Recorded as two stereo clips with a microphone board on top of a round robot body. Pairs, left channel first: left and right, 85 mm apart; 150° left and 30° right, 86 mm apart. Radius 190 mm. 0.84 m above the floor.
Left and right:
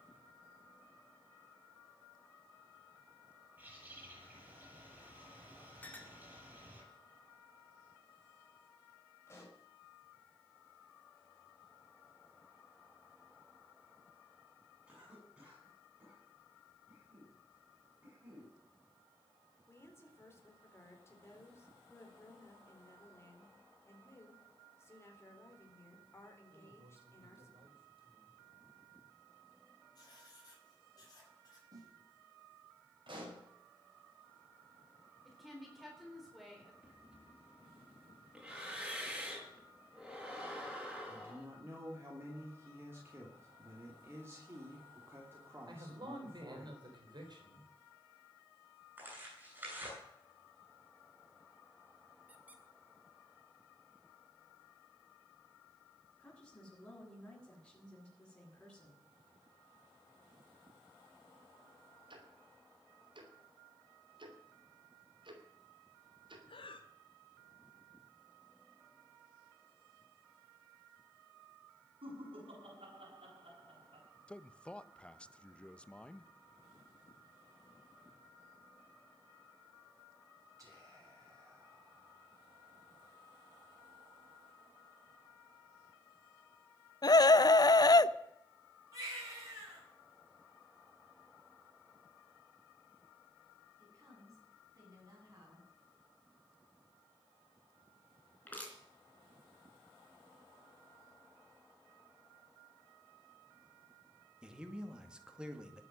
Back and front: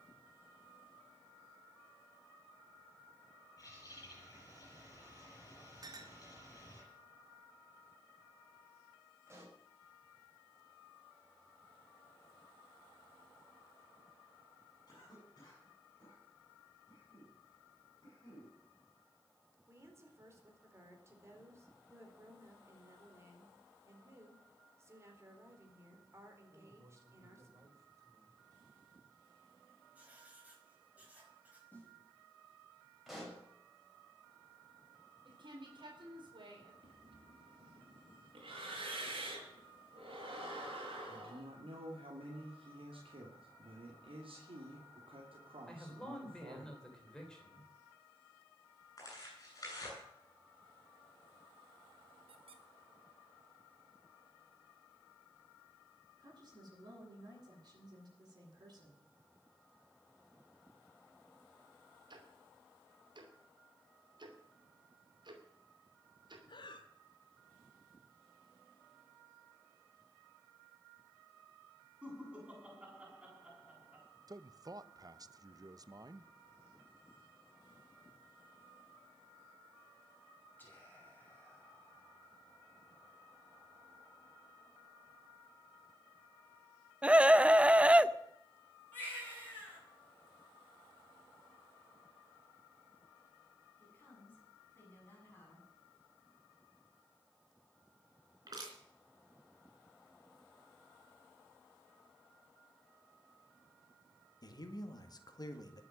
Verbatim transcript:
First with regard to those who have grown up in Netherland and who, soon after arriving here, are engaged in our school. It can be kept in this way. I do not know how many he has killed, but it is he who cut the cross. I have long been of the conviction consciousness alone unites actions into the same person. Sudden thought passed through Joe's mind. Yet he realized clearly that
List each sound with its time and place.
3.6 s a bird: 160° right, 9.5 m
5.8 s a clink: 15° left, 1.7 m
9.3 s a pop: 30° left, 4.5 m
14.9 s a cough: 160° right, 8 m
19.7 s a woman speaking: 30° left, 4 m
26.5 s a woman speaking: 80° right, 4.5 m
29.9 s writing: 45° left, 5.5 m
31.7 s a snare drum: 140° right, 9.5 m
33.1 s a pop: 120° right, 6.5 m
35.2 s a woman speaking: straight ahead, 4 m
36.8 s breathing: 10° right, 5 m
41.1 s a man speaking: 25° right, 3 m
45.7 s a man speaking: 130° right, 4 m
49.0 s tearing paper: 160° right, 9.5 m
52.3 s a squeak: 15° right, 1.3 m
56.2 s a woman speaking: 10° left, 8 m
62.1 s ticking: 65° right, 3 m
66.5 s breathing: 115° left, 1.4 m
72.0 s laughter: 110° right, 7.5 m
74.3 s a man speaking: 10° left, 0.9 m
80.6 s whispering: 140° right, 7 m
87.0 s a scream: 45° left, 0.8 m
88.9 s a baby crying: 140° right, 9.5 m
93.8 s a woman speaking: 140° right, 9 m
98.5 s crushing: 15° left, 4 m
104.4 s a man speaking: 170° right, 2 m